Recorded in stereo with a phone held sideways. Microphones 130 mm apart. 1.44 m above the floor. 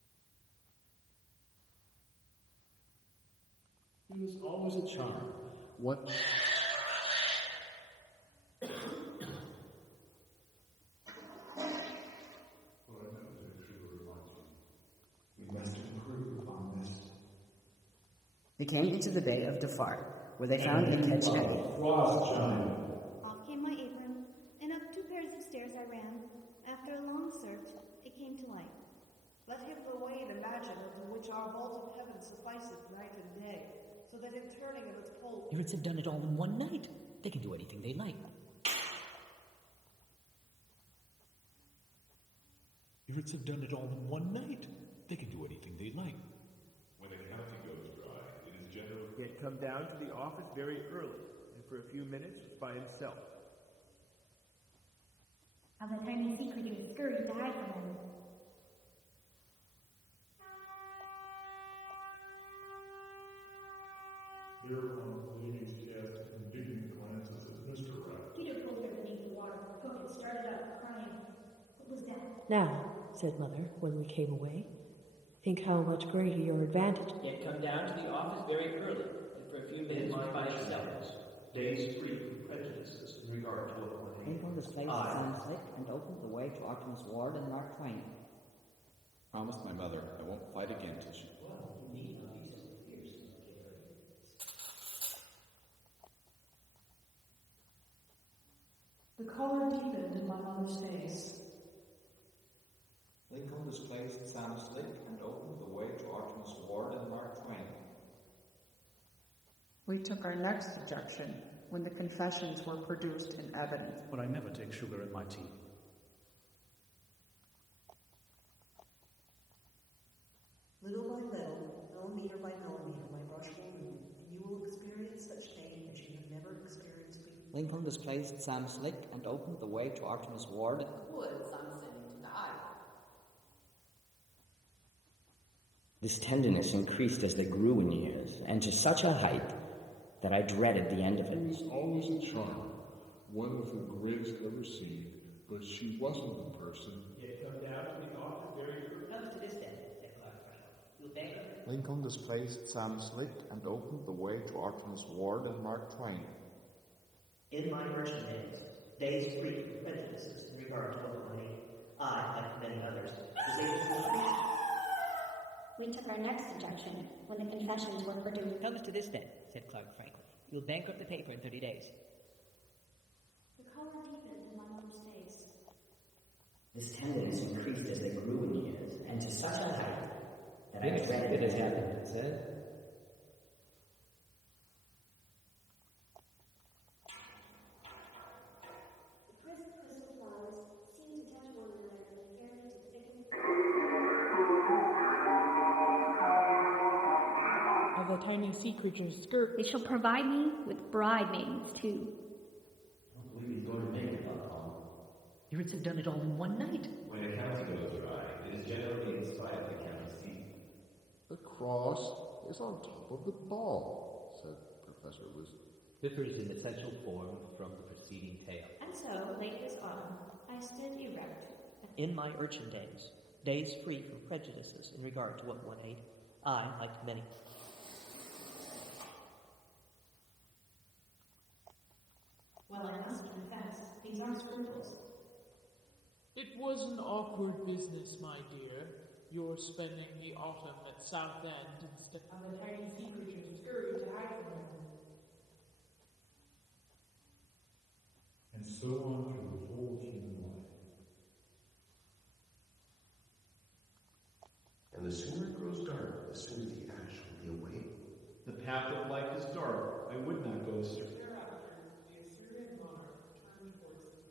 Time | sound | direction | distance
4.1 | a man speaking | 50° left (ahead or behind) | 2.5 m
6.1 | a shout | 50° left (ahead or behind) | 3 m
8.6 | a cough | 10° left (ahead or behind) | 2.5 m
11.1 | a toilet flushing | 30° right (ahead or behind) | 0.9 m
12.9 | a man speaking | 40° left (ahead or behind) | 3.5 m
15.4 | a man speaking | 90° left | 5 m
18.6 | a man speaking | 25° left (ahead or behind) | 0.7 m
20.6 | a man speaking | 75° left (ahead or behind) | 5 m
23.2 | a woman speaking | 75° left (ahead or behind) | 0.9 m
29.5 | a woman speaking | 75° left (ahead or behind) | 1.5 m
35.5 | a man speaking | 55° right (ahead or behind) | 0.6 m
38.6 | a clap | 50° right (ahead or behind) | 1.5 m
43.1 | a man speaking | 70° left (ahead or behind) | 0.7 m
47.0 | a man speaking | 75° left (ahead or behind) | 3 m
49.2 | a man speaking | 20° right (ahead or behind) | 0.7 m
55.8 | a woman speaking | 15° right (ahead or behind) | 2 m
60.4 | a trumpet | 70° left (ahead or behind) | 4 m
64.6 | a man speaking | 85° left | 5 m
68.3 | a woman speaking | 65° left (ahead or behind) | 3 m
72.5 | a woman speaking | 65° right (ahead or behind) | 0.6 m
77.2 | a man speaking | 45° left (ahead or behind) | 1.7 m
79.9 | a man speaking | 50° left (ahead or behind) | 3.5 m
84.2 | a man speaking | 60° left (ahead or behind) | 0.6 m
89.3 | a man speaking | 60° right (ahead or behind) | 1.1 m
91.4 | a man speaking | 80° left | 4.5 m
94.4 | cutlery clinking | 45° right (ahead or behind) | 1.1 m
99.2 | a woman speaking | 20° right (ahead or behind) | 3 m
103.3 | a man speaking | 60° left (ahead or behind) | 2 m
109.9 | a woman speaking | 30° left (ahead or behind) | 0.9 m
114.1 | a man speaking | 5° left (ahead or behind) | 1.0 m
120.8 | a woman speaking | 30° left (ahead or behind) | 2.5 m
127.5 | a man speaking | 55° right (ahead or behind) | 0.7 m
130.9 | a woman speaking | 40° left (ahead or behind) | 2 m
136.0 | a man speaking | 60° left (ahead or behind) | 0.6 m
141.3 | a man speaking | 50° left (ahead or behind) | 1.2 m
147.2 | a man speaking | 65° left (ahead or behind) | 5 m
149.1 | a man speaking | 75° left (ahead or behind) | 3.5 m
151.7 | a man speaking | 35° right (ahead or behind) | 0.7 m
157.5 | a man speaking | 85° left | 3.5 m
163.3 | laughter | 80° left | 3.5 m
165.8 | a woman speaking | 45° right (ahead or behind) | 1.8 m
168.6 | a man speaking | 65° right (ahead or behind) | 0.5 m
173.6 | a woman speaking | 65° left (ahead or behind) | 3 m
176.7 | a man speaking | 85° left | 3 m
180.8 | a man speaking | 60° right (ahead or behind) | 1.0 m
187.1 | scissors | 60° left (ahead or behind) | 4.5 m
189.3 | a woman speaking | 70° left (ahead or behind) | 5.5 m
193.3 | singing | 45° left (ahead or behind) | 3.5 m
198.0 | a woman speaking | 50° left (ahead or behind) | 0.5 m
199.6 | a woman speaking | 10° right (ahead or behind) | 0.6 m
203.1 | a man speaking | 65° left (ahead or behind) | 3 m
205.5 | a man speaking | 10° right (ahead or behind) | 1.2 m
207.1 | a man speaking | 35° left (ahead or behind) | 5 m
211.3 | a man speaking | 45° left (ahead or behind) | 0.7 m
216.0 | a man speaking | 45° right (ahead or behind) | 0.8 m
218.8 | a woman speaking | 70° left (ahead or behind) | 2 m
222.0 | a man speaking | 50° right (ahead or behind) | 0.6 m
227.3 | tearing paper | 40° left (ahead or behind) | 1.8 m
232.7 | a woman speaking | 70° left (ahead or behind) | 4 m
236.4 | a woman speaking | 40° left (ahead or behind) | 0.8 m
242.3 | a woman speaking | 45° left (ahead or behind) | 4.5 m
248.5 | a man speaking | 70° left (ahead or behind) | 4 m
254.9 | a man speaking | centre (ahead or behind) | 5 m
258.5 | a man speaking | 5° left (ahead or behind) | 1.9 m
261.1 | a woman speaking | 85° left | 4.5 m